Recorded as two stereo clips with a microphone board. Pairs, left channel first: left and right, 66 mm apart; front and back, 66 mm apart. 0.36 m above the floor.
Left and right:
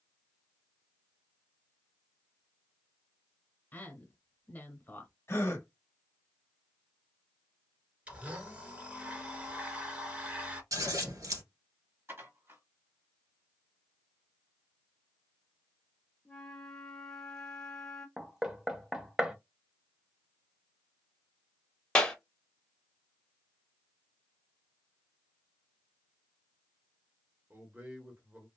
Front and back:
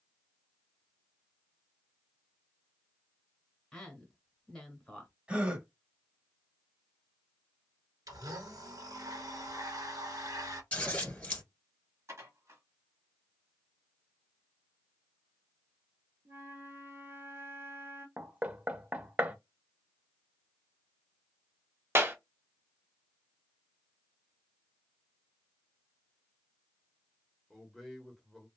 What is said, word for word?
And Nympha. Obey with vote.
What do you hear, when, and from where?
3.7 s a woman speaking: 75° left, 1.4 m
5.3 s a gasp: 115° left, 0.9 m
8.1 s a blender: 160° right, 1.1 m
10.7 s scissors: 70° right, 1.5 m
12.1 s dishes clattering: 135° right, 1.5 m
16.2 s a flute: 165° left, 0.9 m
18.2 s knocking: 150° right, 0.6 m
21.9 s a clap: 155° left, 0.9 m
27.5 s a man speaking: 75° right, 0.9 m